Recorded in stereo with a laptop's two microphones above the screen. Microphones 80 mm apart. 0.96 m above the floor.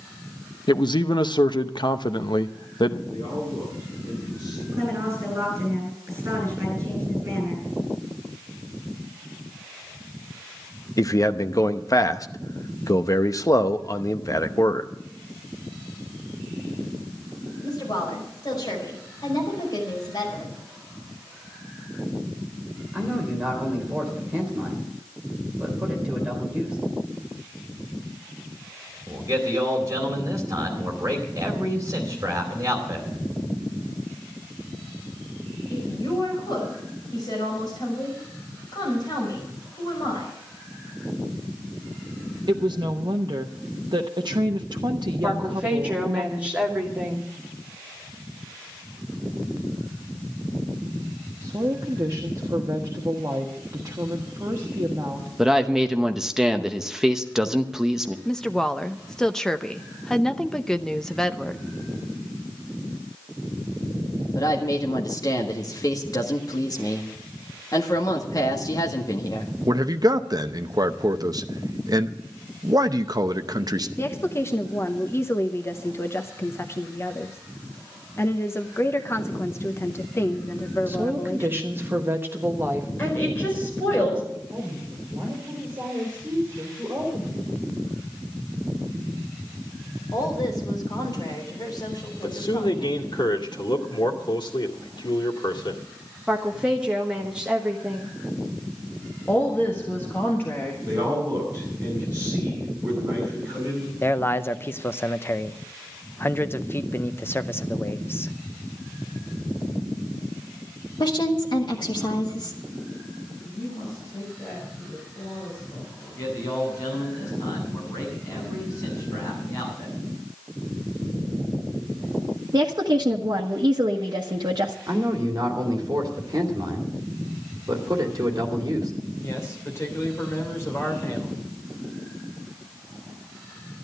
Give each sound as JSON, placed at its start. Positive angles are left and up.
{"t": 0.7, "sound": "a man speaking", "side_deg": 65, "distance_m": 0.7}
{"t": 3.1, "sound": "a man speaking", "side_deg": 25, "distance_m": 9.0}
{"t": 4.7, "sound": "a woman speaking", "side_deg": -35, "distance_m": 8.0}
{"t": 11.0, "sound": "a man speaking", "side_deg": 45, "distance_m": 0.7}
{"t": 17.6, "sound": "a woman speaking", "side_deg": 50, "distance_m": 4.5}
{"t": 22.9, "sound": "a man speaking", "side_deg": -15, "distance_m": 3.0}
{"t": 29.1, "sound": "a man speaking", "side_deg": -35, "distance_m": 3.5}
{"t": 35.7, "sound": "a woman speaking", "side_deg": 55, "distance_m": 5.5}
{"t": 42.5, "sound": "a woman speaking", "side_deg": -65, "distance_m": 0.9}
{"t": 45.2, "sound": "a woman speaking", "side_deg": -15, "distance_m": 2.5}
{"t": 51.4, "sound": "a woman speaking", "side_deg": -40, "distance_m": 1.2}
{"t": 55.4, "sound": "a woman speaking", "side_deg": -5, "distance_m": 0.8}
{"t": 58.2, "sound": "a woman speaking", "side_deg": 5, "distance_m": 0.6}
{"t": 64.3, "sound": "a woman speaking", "side_deg": 50, "distance_m": 1.5}
{"t": 69.7, "sound": "a man speaking", "side_deg": -50, "distance_m": 0.7}
{"t": 74.0, "sound": "a woman speaking", "side_deg": 35, "distance_m": 0.9}
{"t": 80.9, "sound": "a woman speaking", "side_deg": -30, "distance_m": 1.3}
{"t": 83.0, "sound": "a woman speaking", "side_deg": 30, "distance_m": 5.0}
{"t": 84.5, "sound": "a woman speaking", "side_deg": -35, "distance_m": 4.0}
{"t": 90.1, "sound": "a woman speaking", "side_deg": 55, "distance_m": 3.5}
{"t": 92.2, "sound": "a man speaking", "side_deg": 70, "distance_m": 2.0}
{"t": 96.3, "sound": "a woman speaking", "side_deg": -15, "distance_m": 1.3}
{"t": 99.3, "sound": "a woman speaking", "side_deg": 25, "distance_m": 1.6}
{"t": 100.8, "sound": "a man speaking", "side_deg": -25, "distance_m": 8.0}
{"t": 104.0, "sound": "a man speaking", "side_deg": 30, "distance_m": 0.6}
{"t": 111.0, "sound": "a woman speaking", "side_deg": 70, "distance_m": 2.0}
{"t": 113.4, "sound": "a woman speaking", "side_deg": 25, "distance_m": 7.0}
{"t": 116.0, "sound": "a man speaking", "side_deg": 35, "distance_m": 7.0}
{"t": 122.5, "sound": "a woman speaking", "side_deg": -60, "distance_m": 1.2}
{"t": 124.9, "sound": "a man speaking", "side_deg": -50, "distance_m": 2.5}
{"t": 129.2, "sound": "a man speaking", "side_deg": 35, "distance_m": 3.0}